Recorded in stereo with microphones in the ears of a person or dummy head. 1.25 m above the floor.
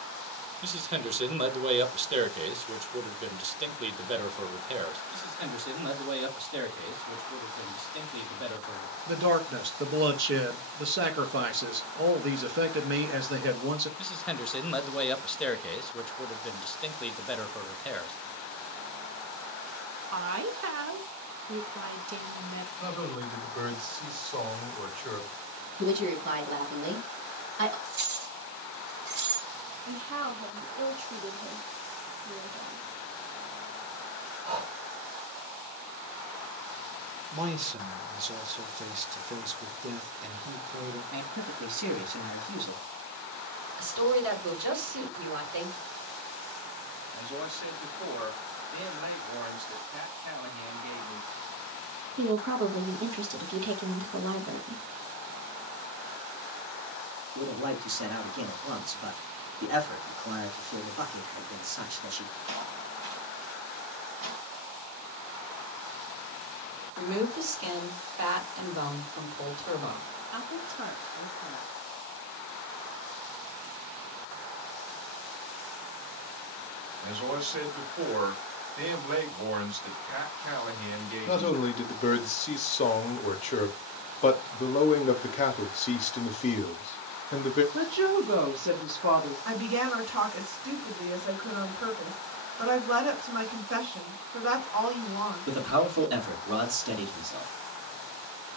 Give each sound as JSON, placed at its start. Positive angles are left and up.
{"t": 0.6, "sound": "a man speaking", "side_deg": -35, "distance_m": 0.9}
{"t": 5.1, "sound": "a man speaking", "side_deg": -75, "distance_m": 1.7}
{"t": 9.1, "sound": "a man speaking", "side_deg": -55, "distance_m": 0.6}
{"t": 14.0, "sound": "a man speaking", "side_deg": 0, "distance_m": 0.6}
{"t": 20.1, "sound": "a woman speaking", "side_deg": -70, "distance_m": 0.6}
{"t": 22.8, "sound": "a man speaking", "side_deg": -85, "distance_m": 2.5}
{"t": 25.8, "sound": "a woman speaking", "side_deg": -55, "distance_m": 2.0}
{"t": 27.9, "sound": "keys jangling", "side_deg": -55, "distance_m": 1.8}
{"t": 29.9, "sound": "a woman speaking", "side_deg": -40, "distance_m": 0.5}
{"t": 34.5, "sound": "breathing", "side_deg": -30, "distance_m": 1.0}
{"t": 37.3, "sound": "a man speaking", "side_deg": -40, "distance_m": 0.8}
{"t": 41.1, "sound": "a man speaking", "side_deg": -45, "distance_m": 2.0}
{"t": 43.8, "sound": "a woman speaking", "side_deg": -80, "distance_m": 2.5}
{"t": 47.1, "sound": "a man speaking", "side_deg": -75, "distance_m": 1.8}
{"t": 52.2, "sound": "a woman speaking", "side_deg": -75, "distance_m": 1.0}
{"t": 57.4, "sound": "a man speaking", "side_deg": -85, "distance_m": 1.7}
{"t": 62.4, "sound": "footsteps", "side_deg": -40, "distance_m": 1.8}
{"t": 67.0, "sound": "a woman speaking", "side_deg": -80, "distance_m": 2.5}
{"t": 70.3, "sound": "a woman speaking", "side_deg": -70, "distance_m": 1.3}
{"t": 77.0, "sound": "a man speaking", "side_deg": -80, "distance_m": 2.0}
{"t": 81.3, "sound": "a man speaking", "side_deg": 30, "distance_m": 0.7}
{"t": 87.7, "sound": "a woman speaking", "side_deg": -65, "distance_m": 1.3}
{"t": 89.5, "sound": "a woman speaking", "side_deg": -80, "distance_m": 2.0}
{"t": 95.5, "sound": "a man speaking", "side_deg": -80, "distance_m": 1.8}